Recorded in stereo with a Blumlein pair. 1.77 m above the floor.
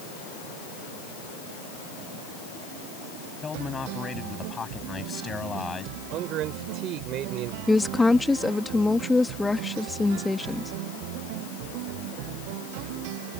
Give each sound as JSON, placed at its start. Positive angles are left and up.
{"t": 3.4, "sound": "a man speaking", "azimuth_deg": 15}
{"t": 6.1, "sound": "a man speaking", "azimuth_deg": -35}
{"t": 7.7, "sound": "a woman speaking", "azimuth_deg": 10}